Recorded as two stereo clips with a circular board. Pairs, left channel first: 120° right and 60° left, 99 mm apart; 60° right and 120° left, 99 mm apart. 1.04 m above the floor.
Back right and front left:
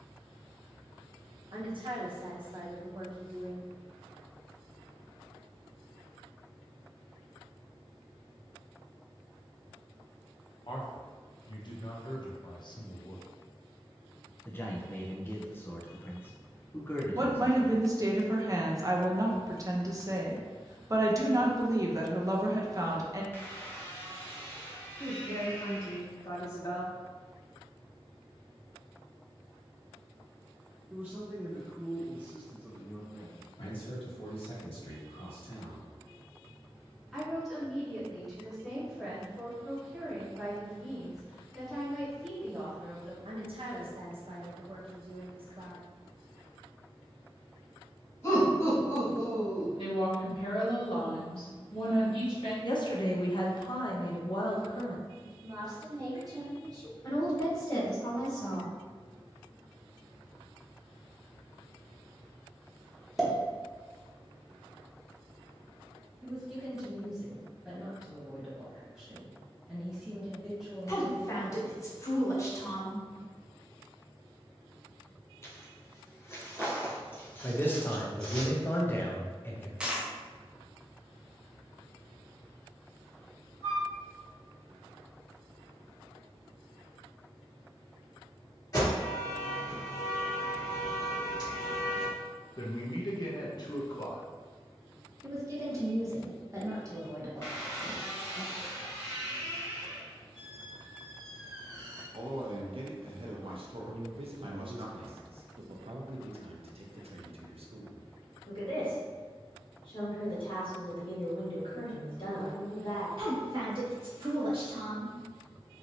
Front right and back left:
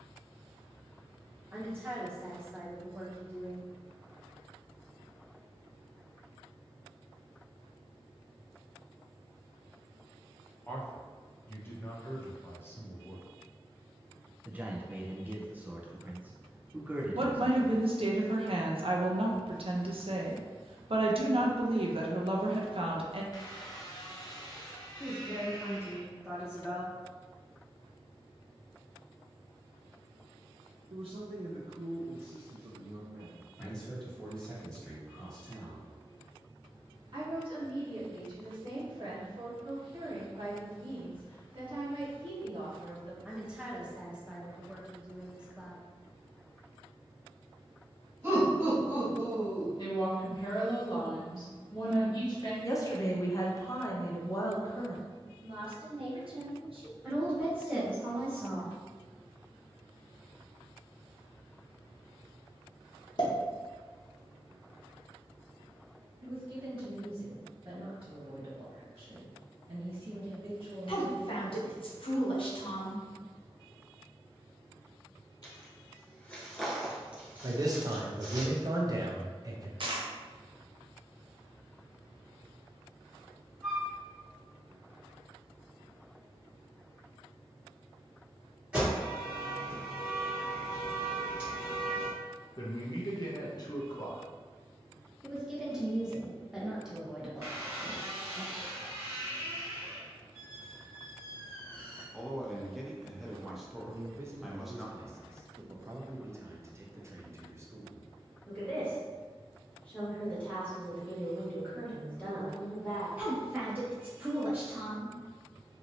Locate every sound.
1.5 s a woman speaking: 55° left, 1.0 m
10.7 s a man speaking: 120° right, 0.6 m
14.4 s a man speaking: 175° right, 0.6 m
17.1 s a woman speaking: 110° left, 0.6 m
23.3 s a squeak: 65° right, 0.7 m
25.0 s a woman speaking: 165° right, 0.9 m
30.9 s a man speaking: 135° left, 0.5 m
33.6 s a man speaking: 140° right, 1.3 m
37.1 s a woman speaking: 150° left, 1.0 m
43.2 s a woman speaking: 40° left, 0.7 m
48.2 s laughter: straight behind, 1.9 m
49.8 s a woman speaking: 105° right, 1.5 m
52.6 s a woman speaking: 105° right, 0.6 m
55.4 s a woman speaking: 105° left, 1.0 m
57.0 s a woman speaking: 170° right, 1.8 m
63.2 s a pop: 30° right, 0.9 m
66.2 s a woman speaking: 150° left, 1.3 m
70.9 s a woman speaking: 70° right, 0.9 m
75.4 s footsteps: 70° right, 1.2 m; by 78.4 s 160° left, 1.7 m
77.4 s a man speaking: 170° left, 0.6 m
79.8 s a dropped coin: 135° left, 0.5 m
83.6 s a flute: 150° right, 1.6 m
88.7 s an alarm: 165° right, 1.6 m
92.6 s a man speaking: 95° right, 0.5 m
95.2 s a woman speaking: 45° left, 0.8 m
97.4 s a squeak: straight behind, 1.9 m
102.1 s a man speaking: 30° left, 0.6 m
103.9 s a man speaking: 60° left, 0.6 m
108.5 s a woman speaking: 135° right, 1.5 m
113.2 s a woman speaking: 50° left, 1.2 m